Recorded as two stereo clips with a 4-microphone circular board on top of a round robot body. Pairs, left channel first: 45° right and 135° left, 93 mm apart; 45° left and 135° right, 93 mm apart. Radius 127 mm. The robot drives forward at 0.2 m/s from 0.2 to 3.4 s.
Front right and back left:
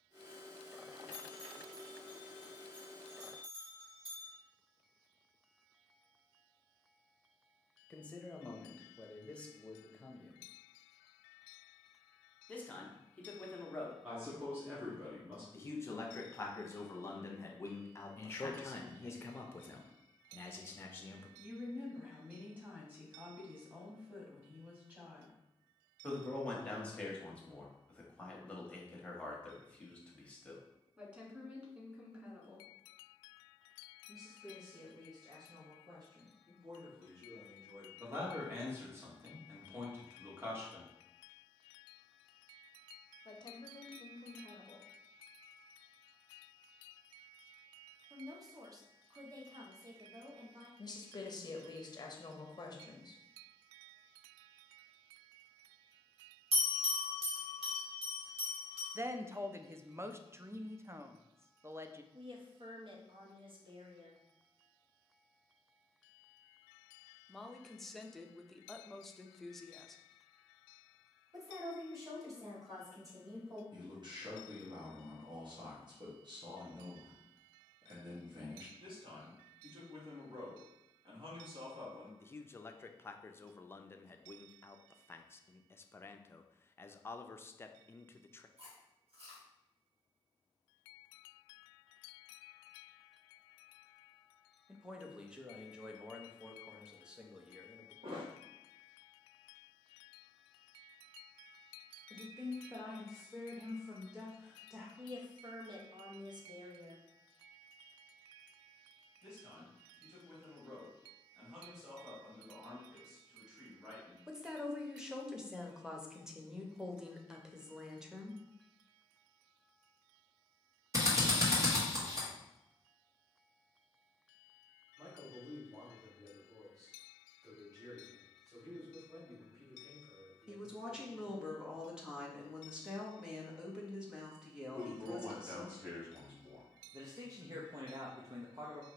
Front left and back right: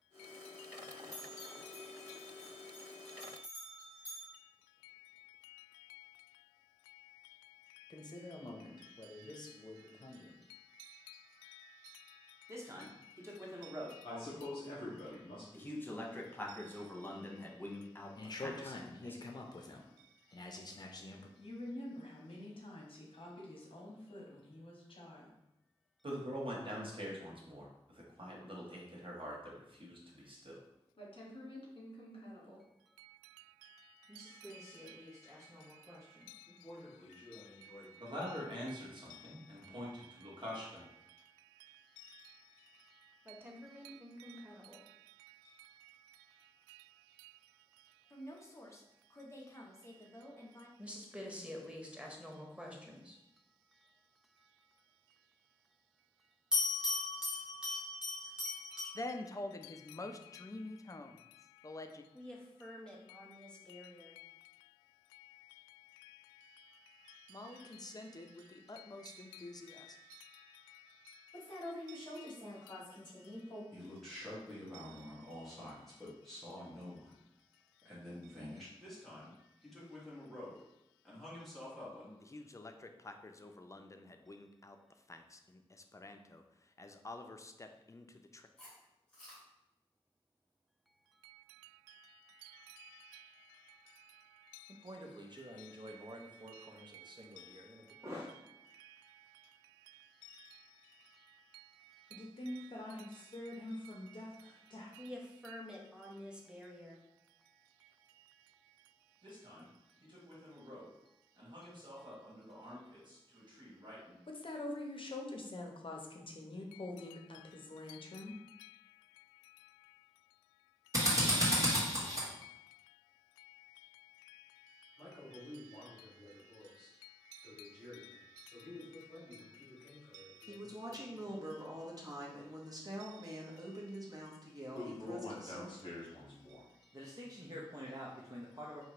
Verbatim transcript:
Consider a moment whether this would become you. This time, he took with him a rope. I suppose everybody must be. The huge electric placards over London had winged out. In a short time, he's come up with them. And as he snatched the emperor... You remember how many times he copied his own foot when he was a child. So the girl went downstairs once more, with a quiet little ache in her heart that refused to be still. By temperament incompatible. Missus Tracy at least asked normal questions. Wonderfully, sure, I enjoyed it. The latter answered something and pointed to Lukashka. By temperament incompatible. From no source could they come save the bow and find... Missus Biddisy at least asked normal questions. Then told in his most dreamy tones the legend. We affirm it on this barrier. Molly consented with the utmost enthusiasm. What's that over your shoulder, Santa Claus continued? Oh. He looked sharply around on all sides, but saw no one, and then vanished. This time, he took with him a rope, and hung himself up on... The huge electric placards over London had winged out the facts in Esperanto as Oliver stepped into the train. In point of leisure, I enjoyed more in the four corners of a single year than a good. Do you think that I have spared him from death? death? We affirm it on this barrier. This time, he took with him a rope and hung himself up under the armpits to a tree right in... What's that over your shoulder, Santa Claus continued, holding up his lantern. Michael believed Monica the other boys, though they jeered him, so he was with Wendy when Peter came for her. He was watching Milburn all the time, and when the stout man opened his mouth to yell, the girl went downstairs once more. The distinction here pointed out between the part of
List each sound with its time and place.
1.1 s a bell: 100° left, 2 m; by 4.3 s 115° left, 2 m
7.9 s a man speaking: 30° left, 0.8 m
12.5 s a man speaking: 105° right, 1.1 m
14.0 s a man speaking: 60° left, 1.8 m
15.5 s a man speaking: 10° right, 1.0 m
18.2 s a man speaking: 15° left, 0.6 m
21.4 s a woman speaking: 65° left, 1.4 m
26.0 s a man speaking: 120° right, 1.2 m
31.0 s a woman speaking: 65° left, 1.8 m
34.1 s a woman speaking: 170° left, 1.3 m
36.5 s a man speaking: 120° left, 1.8 m
38.0 s a man speaking: 165° right, 1.4 m
43.2 s a woman speaking: 70° right, 0.9 m
48.1 s a woman speaking: 95° left, 0.9 m
50.8 s a woman speaking: 60° right, 0.9 m
56.5 s a bell: 140° left, 0.9 m
59.0 s a woman speaking: 85° left, 0.5 m
62.1 s a woman speaking: 125° left, 1.1 m
67.3 s a woman speaking: 40° left, 0.6 m
71.3 s a woman speaking: 85° left, 2 m
73.7 s a man speaking: 130° left, 1.4 m
78.8 s a man speaking: 135° left, 2.0 m
82.2 s a man speaking: 5° left, 0.5 m
88.6 s chewing: 130° left, 2 m
94.7 s a man speaking: 145° right, 0.8 m
98.0 s a thud: 165° left, 0.6 m
102.1 s a woman speaking: 50° left, 0.8 m
105.0 s a woman speaking: 145° left, 0.9 m
109.2 s a man speaking: 145° right, 1.6 m
114.3 s a woman speaking: 50° left, 0.8 m
120.9 s a drill: straight behind, 1.6 m
125.0 s a man speaking: 85° left, 2.0 m
130.5 s a woman speaking: 150° right, 1.0 m
134.8 s a man speaking: 65° left, 1.6 m
136.9 s a man speaking: straight behind, 0.7 m